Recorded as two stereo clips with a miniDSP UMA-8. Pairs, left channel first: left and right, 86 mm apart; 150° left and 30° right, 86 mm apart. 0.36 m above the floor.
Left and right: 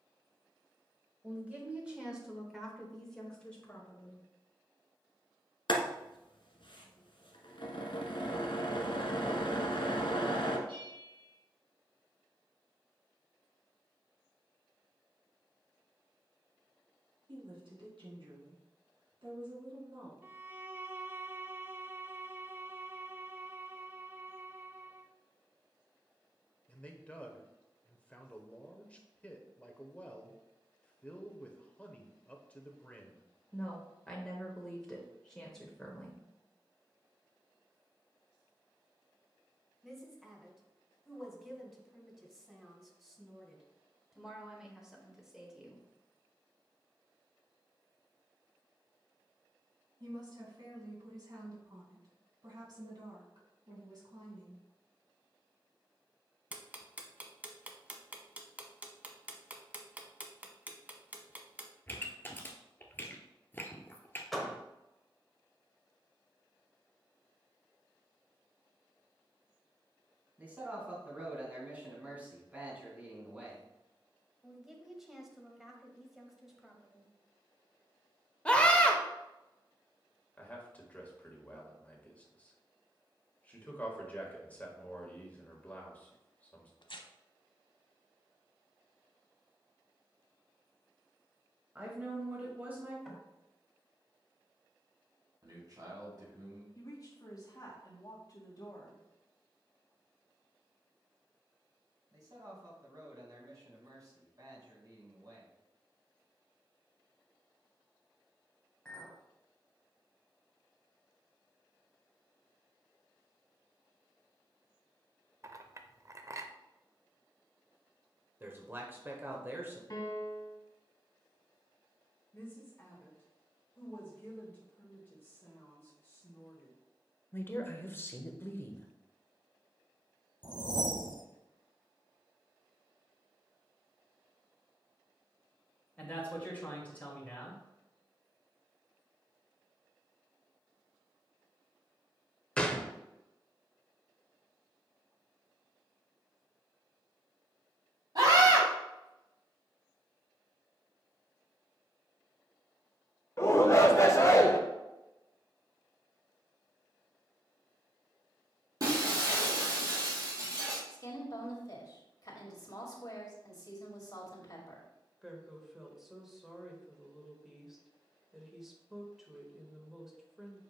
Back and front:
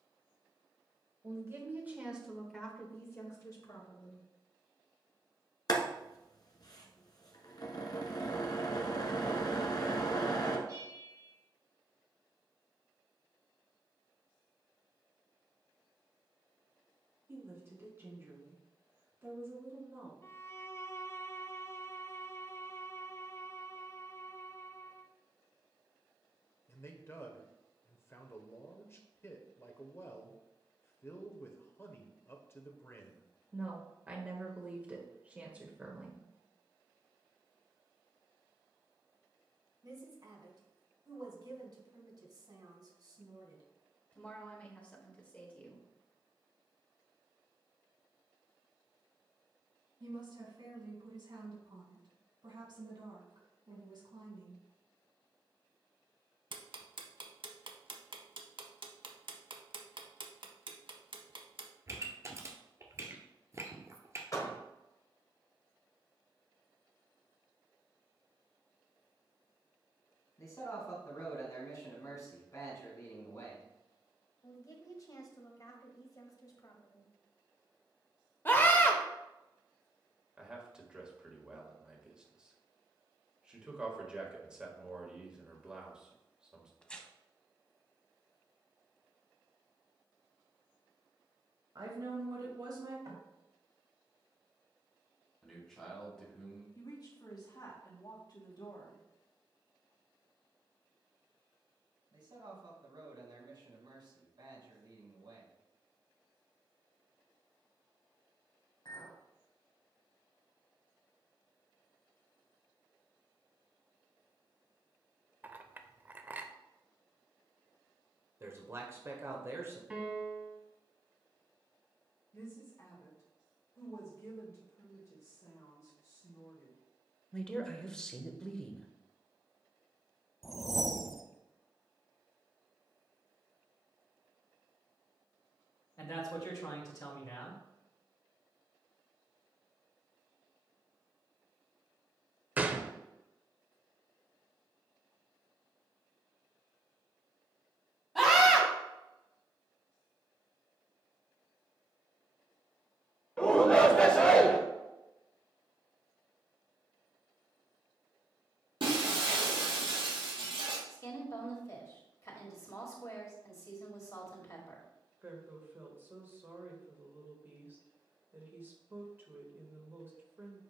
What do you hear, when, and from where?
1.2 s a woman speaking: 35° right, 1.6 m; by 4.2 s 160° left, 2 m
5.7 s boiling: 110° left, 1.2 m
10.7 s a bell: 75° right, 2.5 m
17.3 s a woman speaking: 90° right, 3 m
20.2 s a violin: 155° right, 0.5 m
26.7 s a man speaking: 145° left, 1.0 m
33.5 s a woman speaking: 20° left, 1.0 m
39.8 s a woman speaking: 5° right, 2 m
44.1 s a woman speaking: 165° right, 1.5 m
50.0 s a woman speaking: 55° right, 2.5 m
56.5 s ticking: 15° right, 0.8 m
61.9 s a pop: 25° left, 1.1 m
64.3 s a door slam: 175° left, 1.1 m
70.4 s a man speaking: 160° right, 2.5 m
74.4 s a woman speaking: 175° right, 1.4 m
78.5 s a scream: 145° left, 1.1 m
80.4 s a man speaking: 40° left, 1.4 m
86.8 s tearing paper: 70° left, 0.7 m
91.8 s a woman speaking: 25° right, 2.0 m
93.0 s knocking: 5° right, 1.6 m
95.4 s a man speaking: 125° right, 3 m
96.8 s a woman speaking: 125° left, 2 m
102.1 s a man speaking: 50° right, 2.5 m
108.8 s a clink: 170° left, 1.7 m
115.4 s a clink: 80° right, 0.6 m
118.4 s a man speaking: 50° right, 1.0 m
119.9 s a piano: 45° left, 1.4 m
122.3 s a woman speaking: 140° left, 1.7 m
127.3 s a man speaking: 80° left, 0.9 m
130.4 s a whoosh: 120° right, 0.7 m
136.0 s a man speaking: 150° left, 1.9 m
142.6 s a gunshot: 25° left, 0.6 m
148.2 s a scream: 120° right, 3 m
153.4 s a shout: 80° left, 0.9 m
158.8 s breaking glass: 45° right, 2 m
160.9 s a woman speaking: 115° left, 2.0 m
165.2 s a woman speaking: 10° right, 1.4 m